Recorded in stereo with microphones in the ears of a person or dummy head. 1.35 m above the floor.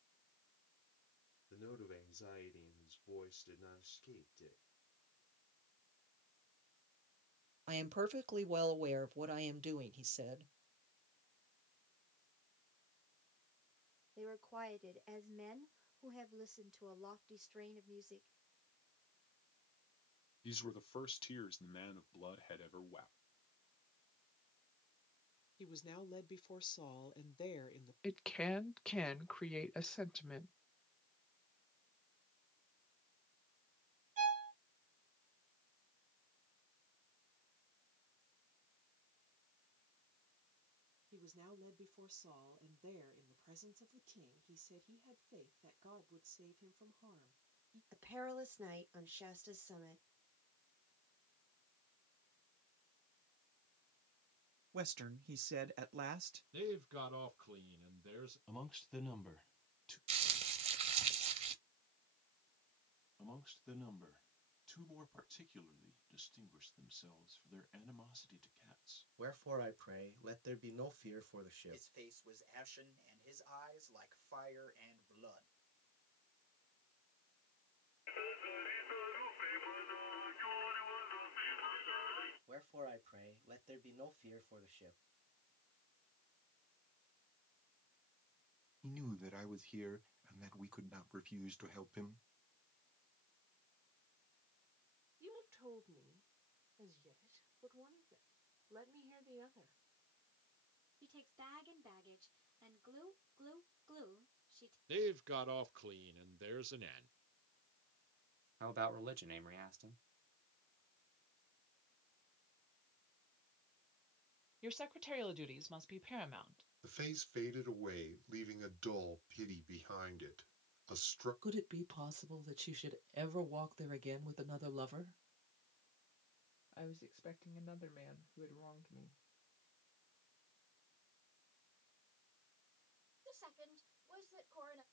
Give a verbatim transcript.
The note of anxiety in his voice did not escape Dick. "I am perfectly well aware of what I am doing," he said. They were quieted as men who have listened to a lofty strain of music. These were the first tears the man of blood had ever wept. He was now led before Saul, and there in the... It can, can create a sentiment. He was now led before Saul, and there in the presence of the king, he said he had faith that God would save him from harm. A perilous night on Shasta's summit. "Western," he said at last. "They've got off clean, and there's amongst the number two, amongst the number two more particularly distinguish themselves for their animosity to cats. Wherefore I pray, let there be no fear for the ship." His face was ashen, and his eyes like fire and blood. Wherefore I pray, let there be no fear for the ship. He knew that I was here, and that we could not refuse to help him. "You have told me, as yet, but one of them. Let me hear the other." He takes bag and baggage, and glue, glue, glue, she t- They've got off clean, and there's an end. "How about religion?" Amory asked him. "Your secretarial duties must be paramount." The face faded away, leaving a dull pity behind it. A str- Could it be possible that she should ever walk there again with another lover? I was expecting another man who had wronged me. The second was that Coronel...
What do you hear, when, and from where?
1.5 s a man speaking: 65° left (ahead or behind), 1.0 m
7.7 s a woman speaking: 40° right (ahead or behind), 0.7 m
14.2 s a woman speaking: 5° right (ahead or behind), 1.4 m
20.4 s a man speaking: 30° left (ahead or behind), 0.8 m
25.6 s a woman speaking: 25° left (ahead or behind), 0.6 m
28.0 s a woman speaking: 5° left (ahead or behind), 0.6 m
34.2 s a violin: 30° right (ahead or behind), 0.7 m
41.1 s a woman speaking: 40° right (ahead or behind), 1.4 m
47.9 s a woman speaking: 10° right (ahead or behind), 1.4 m
54.7 s a man speaking: 55° right (ahead or behind), 0.5 m
56.5 s a man speaking: 80° right, 1.3 m
58.5 s a man speaking: 5° left (ahead or behind), 1.0 m
60.1 s crumpling: 35° right (ahead or behind), 0.7 m
63.2 s a man speaking: centre (ahead or behind), 1.5 m
69.2 s a man speaking: 65° right (ahead or behind), 1.2 m
71.7 s a man speaking: 55° right (ahead or behind), 1.5 m
78.1 s singing: 35° left (ahead or behind), 1.4 m
82.5 s a man speaking: 40° right (ahead or behind), 1.6 m
88.8 s a man speaking: 5° right (ahead or behind), 1.0 m
95.2 s a woman speaking: 15° right (ahead or behind), 1.5 m
101.0 s a woman speaking: 25° right (ahead or behind), 1.6 m
104.9 s a man speaking: 60° right (ahead or behind), 0.6 m
108.6 s a man speaking: 50° right (ahead or behind), 0.8 m
114.6 s a woman speaking: 5° right (ahead or behind), 0.9 m
116.8 s a man speaking: 70° right (ahead or behind), 1.4 m
121.4 s a woman speaking: 35° right (ahead or behind), 1.0 m
126.7 s a woman speaking: 40° left (ahead or behind), 0.7 m
133.2 s a woman speaking: 15° right (ahead or behind), 1.8 m